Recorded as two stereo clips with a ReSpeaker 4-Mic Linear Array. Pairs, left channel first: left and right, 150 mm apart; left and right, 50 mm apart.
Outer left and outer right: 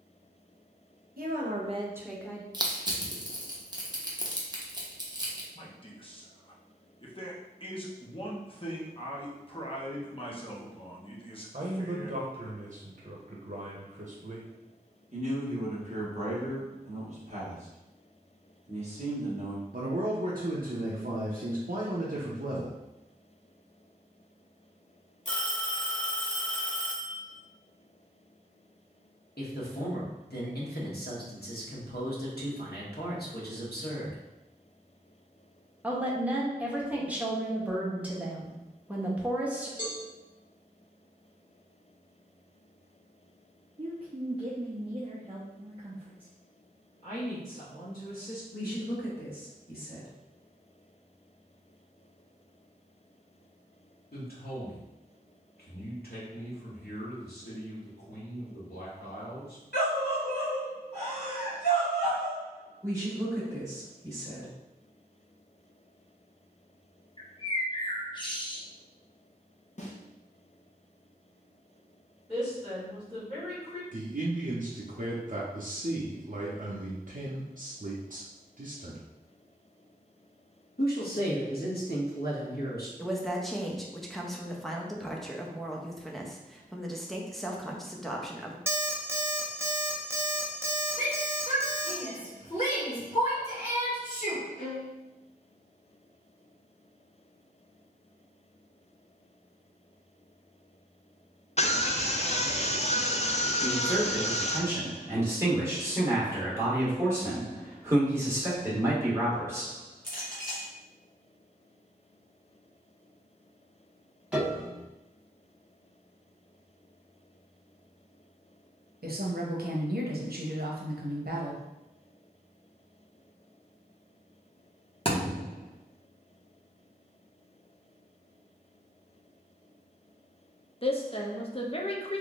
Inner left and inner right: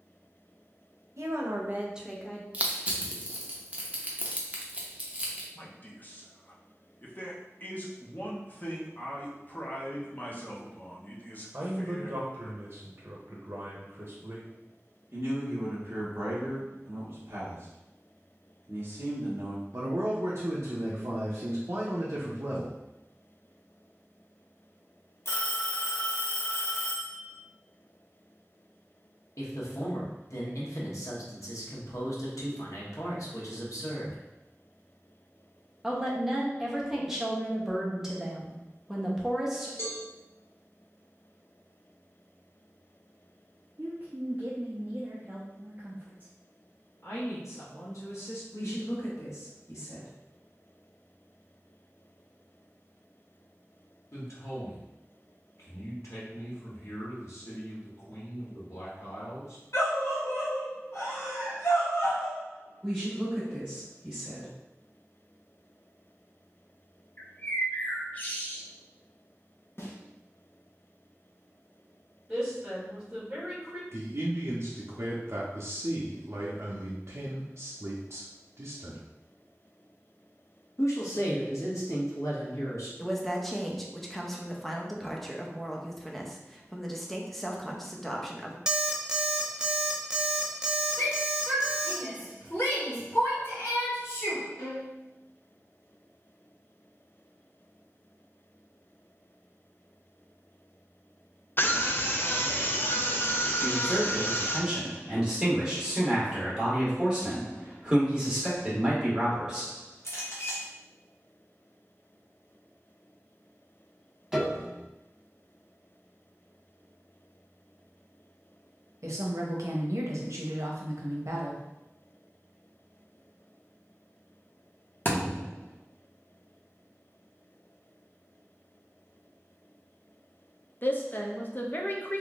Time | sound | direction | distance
1.2 | a woman speaking | 70° right (ahead or behind) | 0.8 m
2.5 | crushing | 25° right (ahead or behind) | 0.8 m
5.5 | a man speaking | 35° left (ahead or behind) | 0.8 m
11.5 | a man speaking | 50° right (ahead or behind) | 0.6 m
15.1 | a man speaking | 45° right (ahead or behind) | 1.2 m
19.7 | a man speaking | 65° right (ahead or behind) | 0.6 m
25.2 | a phone ringing | 55° left (ahead or behind) | 1.0 m
29.4 | a man speaking | 80° left | 1.1 m
35.8 | a woman speaking | 10° right (ahead or behind) | 0.9 m
39.8 | a cowbell | 55° left (ahead or behind) | 1.7 m
43.8 | a woman speaking | 35° right (ahead or behind) | 0.6 m
47.0 | a woman speaking | 75° left (ahead or behind) | 1.0 m
48.5 | a woman speaking | 75° left (ahead or behind) | 1.5 m
54.1 | a man speaking | 75° left (ahead or behind) | 1.2 m
59.7 | a scream | 75° left (ahead or behind) | 1.5 m
62.8 | a woman speaking | 20° right (ahead or behind) | 2.0 m
67.2 | a bird | 30° left (ahead or behind) | 0.6 m
69.8 | a snare drum | 50° left (ahead or behind) | 0.7 m
72.3 | a woman speaking | 5° right (ahead or behind) | 1.6 m
73.9 | a man speaking | 55° right (ahead or behind) | 0.6 m
80.8 | a man speaking | 70° left (ahead or behind) | 1.2 m
83.0 | a woman speaking | centre (ahead or behind) | 0.6 m
88.7 | an alarm clock | 15° right (ahead or behind) | 0.5 m
91.0 | a shout | 45° left (ahead or behind) | 1.8 m
94.6 | a violin | 55° left (ahead or behind) | 1.3 m
101.6 | a scream | 45° left (ahead or behind) | 0.5 m
103.6 | a man speaking | 15° right (ahead or behind) | 1.8 m
110.0 | a clink | 55° left (ahead or behind) | 1.2 m
114.3 | a piano | 5° right (ahead or behind) | 0.8 m
119.0 | a woman speaking | 75° right (ahead or behind) | 0.8 m
125.0 | a thud | 35° left (ahead or behind) | 1.2 m
130.8 | a woman speaking | 35° left (ahead or behind) | 0.6 m